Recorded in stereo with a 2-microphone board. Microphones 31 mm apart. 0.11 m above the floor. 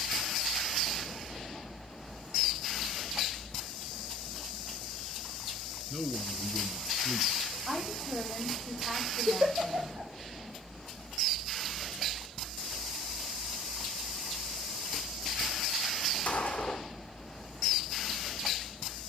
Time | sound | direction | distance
5.9 | a man speaking | 15° right (ahead or behind) | 1.2 m
7.7 | a woman speaking | 15° right (ahead or behind) | 5 m
9.3 | a giggle | 70° right (ahead or behind) | 3.5 m
16.2 | a gunshot | 50° left (ahead or behind) | 2 m